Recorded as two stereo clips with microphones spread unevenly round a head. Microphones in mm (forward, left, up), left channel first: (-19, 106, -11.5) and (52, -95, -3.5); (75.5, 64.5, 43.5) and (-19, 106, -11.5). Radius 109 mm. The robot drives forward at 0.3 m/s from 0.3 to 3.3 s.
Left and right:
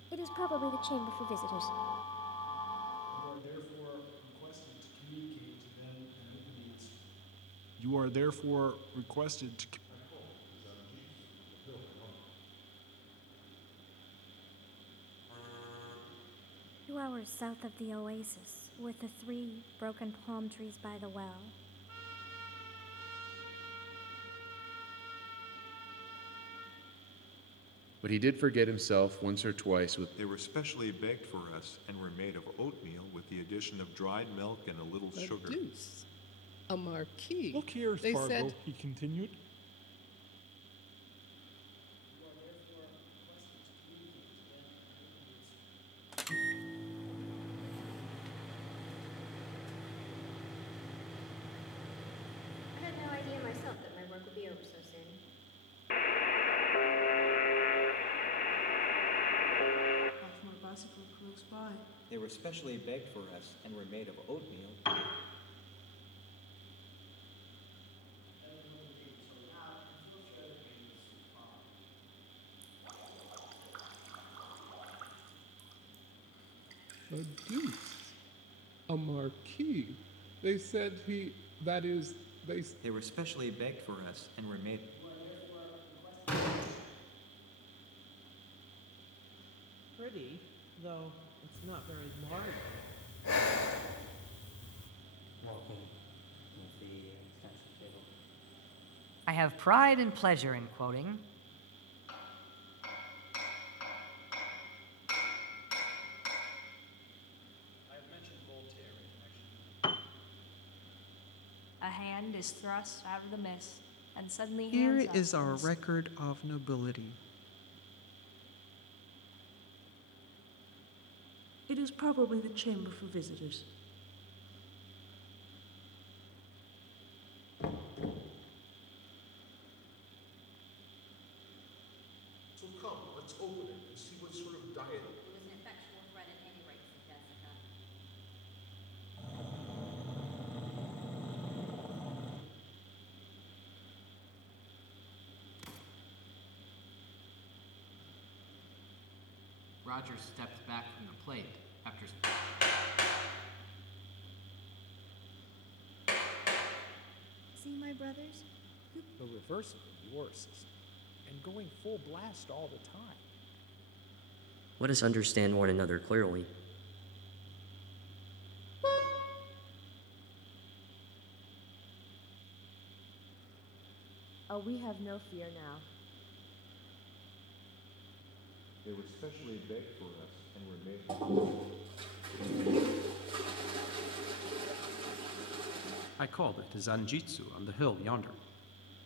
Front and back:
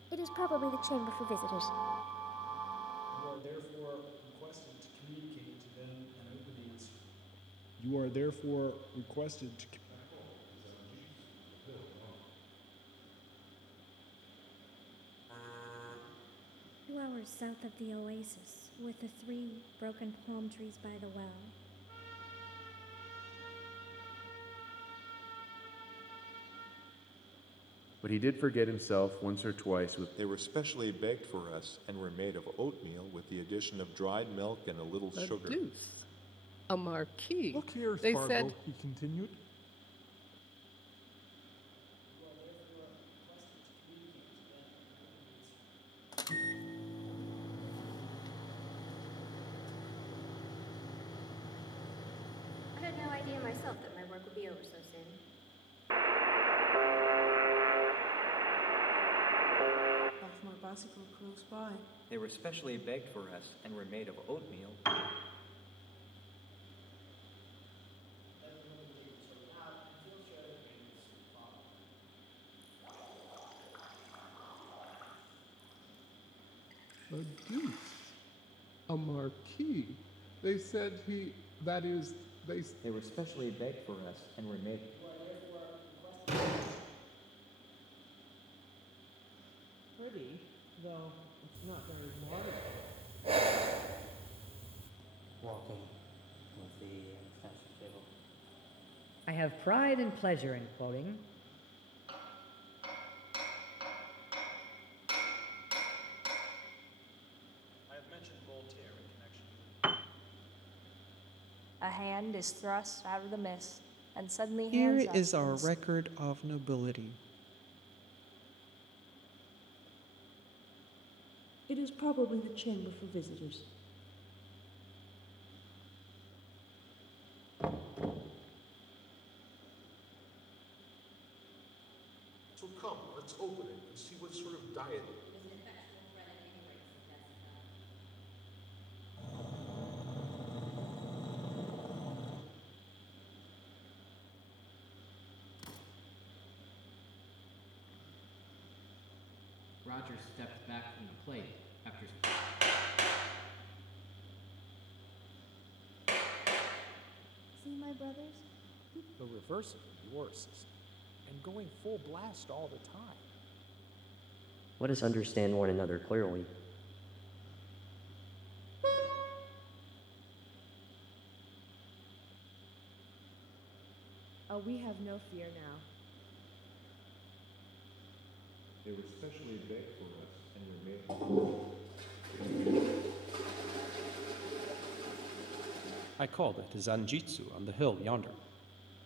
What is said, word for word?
It is probably the chamber for visitors. You are therefore requested to communicate to them an open answer. You are therefore requested to Two hours south of the oasis, with the three broken palm trees by the well. But he did forget himself once or twice with... They were specially baked for us and were made of oatmeal with the addition of dried milk and a little a sugar. Deuce. A marquis. Look here, they Spargo, said... he continued. I had no idea myself that my work would be over so soon. Bicycle close by. They were specially baked for us and were made of oatmeal. A deuce. A marquis. They said he, that is, they... They were specially baked for us and were made... Pretty. Though it's not very modern. Walking with the extension table. I have pride and pleasure in quoting. I have mentioned Voltaire in connection. A hand is thrust out of the mist, and suddenly here hands is our record of nobility. It is probably the chamber for visitors. So come, let's open it and see what sort of diet. It was an effectual threat at any rate, said Jessica. Roger stepped back from the plate after... See, my brothers? The reverse of your system, and going full blast all the time. Let us understand one another clearly. Oh, we have no fear now. They were specially baked for us and were made for... I called it Zanjitsu on the hill yonder.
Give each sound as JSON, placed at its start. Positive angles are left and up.
{"t": 0.1, "sound": "a woman speaking", "azimuth_deg": 30, "distance_m": 0.8}
{"t": 3.1, "sound": "a man speaking", "azimuth_deg": 90, "distance_m": 8.0}
{"t": 7.8, "sound": "a man speaking", "azimuth_deg": -60, "distance_m": 0.6}
{"t": 9.9, "sound": "a man speaking", "azimuth_deg": 175, "distance_m": 6.0}
{"t": 15.3, "sound": "typing on a keyboard", "azimuth_deg": 45, "distance_m": 6.0}
{"t": 16.9, "sound": "a woman speaking", "azimuth_deg": -150, "distance_m": 0.7}
{"t": 21.9, "sound": "a trumpet", "azimuth_deg": -100, "distance_m": 4.0}
{"t": 28.0, "sound": "a man speaking", "azimuth_deg": -45, "distance_m": 0.7}
{"t": 30.2, "sound": "a man speaking", "azimuth_deg": 105, "distance_m": 1.3}
{"t": 35.1, "sound": "a woman speaking", "azimuth_deg": 50, "distance_m": 0.5}
{"t": 37.5, "sound": "a man speaking", "azimuth_deg": -20, "distance_m": 0.7}
{"t": 42.1, "sound": "a man speaking", "azimuth_deg": 160, "distance_m": 5.5}
{"t": 46.1, "sound": "a microwave", "azimuth_deg": 20, "distance_m": 0.9}
{"t": 52.8, "sound": "a woman speaking", "azimuth_deg": 45, "distance_m": 4.5}
{"t": 55.9, "sound": "a buzzer", "azimuth_deg": 80, "distance_m": 1.1}
{"t": 60.2, "sound": "a woman speaking", "azimuth_deg": 85, "distance_m": 3.0}
{"t": 62.1, "sound": "a man speaking", "azimuth_deg": 45, "distance_m": 2.5}
{"t": 64.8, "sound": "a piano", "azimuth_deg": 40, "distance_m": 4.5}
{"t": 68.4, "sound": "a man speaking", "azimuth_deg": 125, "distance_m": 8.0}
{"t": 72.6, "sound": "dripping", "azimuth_deg": -100, "distance_m": 4.0}
{"t": 77.1, "sound": "a woman speaking", "azimuth_deg": -20, "distance_m": 0.6}
{"t": 82.8, "sound": "a man speaking", "azimuth_deg": -90, "distance_m": 1.3}
{"t": 84.9, "sound": "a man speaking", "azimuth_deg": 115, "distance_m": 7.5}
{"t": 86.3, "sound": "a door slam", "azimuth_deg": -170, "distance_m": 9.5}
{"t": 90.0, "sound": "a woman speaking", "azimuth_deg": -135, "distance_m": 1.3}
{"t": 91.5, "sound": "breathing", "azimuth_deg": 115, "distance_m": 3.0}
{"t": 95.0, "sound": "footsteps", "azimuth_deg": 95, "distance_m": 3.5}
{"t": 99.3, "sound": "a man speaking", "azimuth_deg": -80, "distance_m": 0.7}
{"t": 102.1, "sound": "hammering", "azimuth_deg": 115, "distance_m": 7.5}
{"t": 107.9, "sound": "a man speaking", "azimuth_deg": 60, "distance_m": 6.0}
{"t": 109.8, "sound": "a piano", "azimuth_deg": 50, "distance_m": 0.6}
{"t": 111.8, "sound": "a woman speaking", "azimuth_deg": 90, "distance_m": 1.3}
{"t": 114.7, "sound": "a woman speaking", "azimuth_deg": 125, "distance_m": 0.7}
{"t": 121.7, "sound": "a woman speaking", "azimuth_deg": -50, "distance_m": 1.2}
{"t": 127.6, "sound": "knocking", "azimuth_deg": 70, "distance_m": 1.9}
{"t": 132.6, "sound": "a man speaking", "azimuth_deg": 70, "distance_m": 6.5}
{"t": 135.2, "sound": "a woman speaking", "azimuth_deg": -155, "distance_m": 5.5}
{"t": 139.2, "sound": "breathing", "azimuth_deg": 30, "distance_m": 3.0}
{"t": 145.6, "sound": "an explosion", "azimuth_deg": 20, "distance_m": 2.5}
{"t": 149.8, "sound": "a man speaking", "azimuth_deg": -75, "distance_m": 2.0}
{"t": 152.2, "sound": "hammering", "azimuth_deg": 165, "distance_m": 5.5}
{"t": 157.6, "sound": "a woman speaking", "azimuth_deg": -125, "distance_m": 0.8}
{"t": 159.2, "sound": "a man speaking", "azimuth_deg": 110, "distance_m": 0.6}
{"t": 164.8, "sound": "a man speaking", "azimuth_deg": -115, "distance_m": 0.6}
{"t": 168.8, "sound": "a car horn", "azimuth_deg": 180, "distance_m": 3.0}
{"t": 174.5, "sound": "a woman speaking", "azimuth_deg": -175, "distance_m": 0.6}
{"t": 178.8, "sound": "a man speaking", "azimuth_deg": 180, "distance_m": 2.5}
{"t": 181.1, "sound": "a toilet flushing", "azimuth_deg": -140, "distance_m": 2.0}
{"t": 186.2, "sound": "a man speaking", "azimuth_deg": 135, "distance_m": 0.9}